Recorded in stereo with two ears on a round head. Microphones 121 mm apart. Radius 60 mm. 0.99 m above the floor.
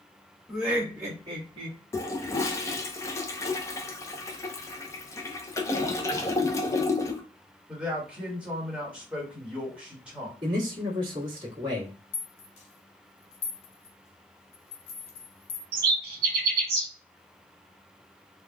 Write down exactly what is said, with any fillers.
Without kin, I'm an outspoken Yorkshire tongue. In this universalistic way,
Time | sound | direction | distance
0.5 | laughter | 5° right (ahead or behind) | 1.5 m
1.9 | a toilet flushing | 20° left (ahead or behind) | 0.7 m
7.7 | a man speaking | 10° right (ahead or behind) | 1.5 m
10.4 | a man speaking | 35° right (ahead or behind) | 1.6 m
12.1 | a rattle | 50° left (ahead or behind) | 0.9 m
15.7 | a bird | 80° right | 1.0 m